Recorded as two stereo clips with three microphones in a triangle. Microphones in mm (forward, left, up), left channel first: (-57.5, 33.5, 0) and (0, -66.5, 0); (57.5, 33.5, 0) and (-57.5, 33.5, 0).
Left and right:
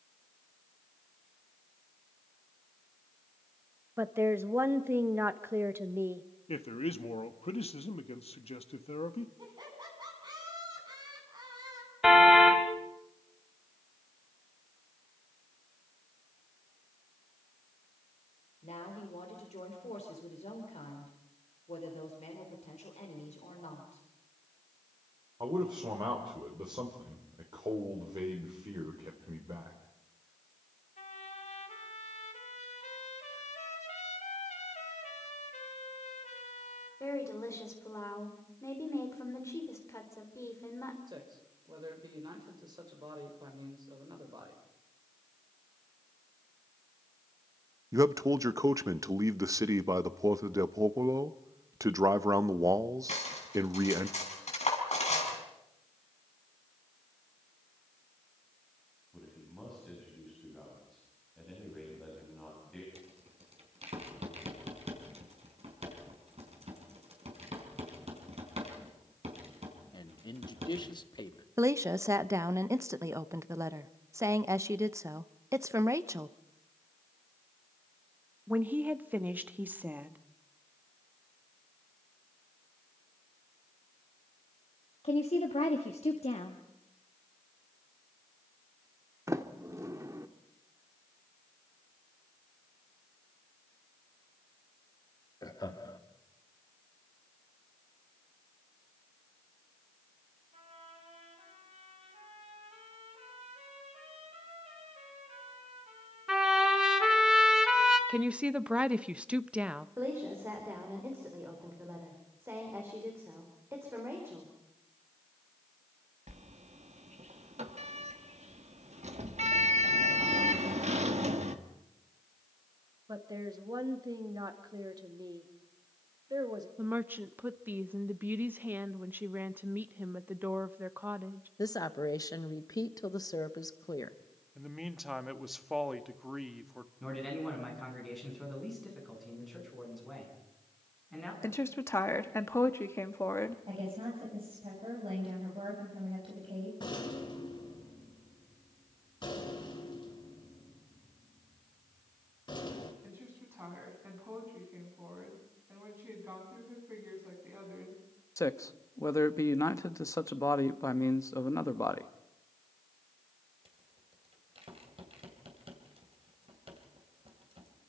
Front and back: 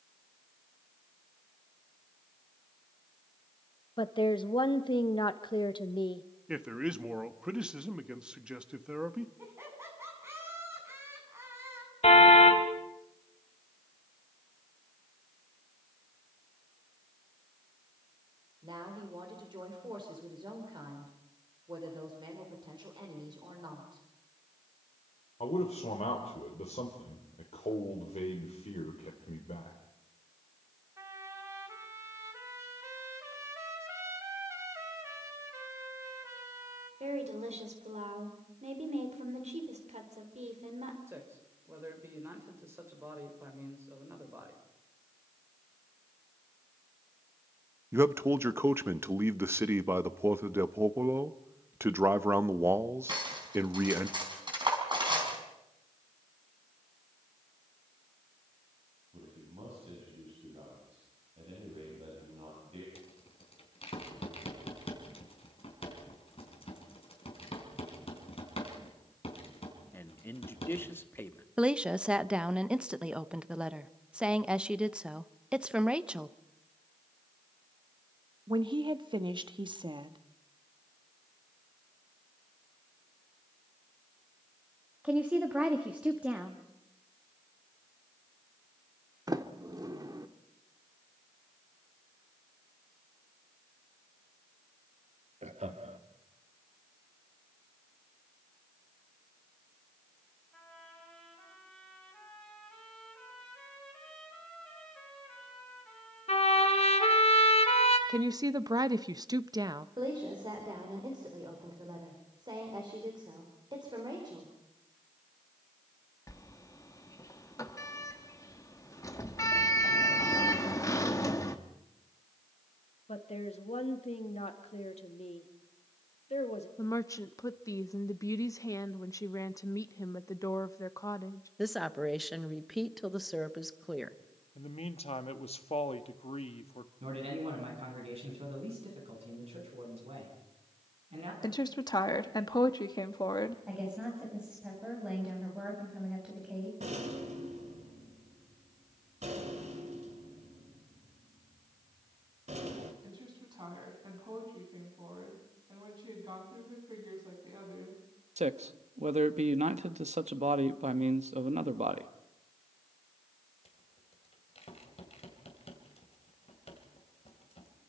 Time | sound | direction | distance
4.0 | a woman speaking | straight ahead | 1.1 m
6.5 | a man speaking | 100° left | 1.0 m
9.4 | laughter | 110° right | 8.5 m
12.0 | a car horn | 25° left | 2.5 m
18.6 | a woman speaking | 130° left | 4 m
25.4 | a man speaking | 15° right | 2.5 m
31.0 | a trumpet | 115° left | 3 m
37.0 | a woman speaking | 175° right | 4 m
41.1 | a man speaking | 110° right | 4.5 m
47.9 | a man speaking | 115° right | 0.7 m
53.1 | cutlery clinking | 130° left | 5 m
59.1 | a man speaking | 150° right | 6.5 m
63.0 | a rattle | 35° right | 4 m
69.9 | a man speaking | 70° left | 1.3 m
71.6 | a woman speaking | 105° right | 0.7 m
78.5 | a woman speaking | 135° right | 1.0 m
85.0 | a woman speaking | 100° left | 1.7 m
89.3 | a sliding door | 125° right | 1.1 m
95.4 | laughter | 175° left | 1.8 m
100.5 | a trumpet | 80° right | 6 m
106.3 | a trumpet | 25° left | 3 m
108.1 | a woman speaking | 140° right | 0.8 m
110.0 | a woman speaking | 130° right | 4 m
116.3 | a sliding door | 60° right | 1.4 m
123.1 | a woman speaking | 10° right | 2 m
126.8 | a woman speaking | 10° right | 0.8 m
131.6 | a woman speaking | 95° left | 1.0 m
134.6 | a man speaking | 30° left | 1.3 m
137.0 | a man speaking | 150° right | 9 m
141.4 | a woman speaking | 55° left | 1.3 m
143.7 | a woman speaking | 100° right | 5 m
146.8 | a rattle | 170° left | 2.5 m
153.0 | a woman speaking | 130° right | 7 m
158.4 | a man speaking | 175° right | 0.9 m
163.7 | a rattle | 25° right | 3.5 m